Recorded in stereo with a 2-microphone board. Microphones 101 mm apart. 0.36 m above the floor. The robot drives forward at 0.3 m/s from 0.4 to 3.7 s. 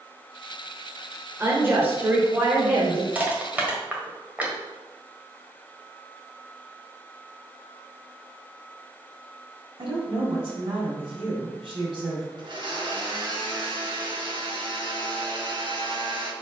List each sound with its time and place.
1.4 s a woman speaking: 25° right (ahead or behind), 1.3 m; by 3.0 s 20° right (ahead or behind), 1.5 m
3.1 s crushing: 20° right (ahead or behind), 1.4 m; by 4.6 s 15° right (ahead or behind), 1.5 m
9.8 s a woman speaking: 65° right (ahead or behind), 2.5 m
12.4 s a blender: 55° right (ahead or behind), 1.5 m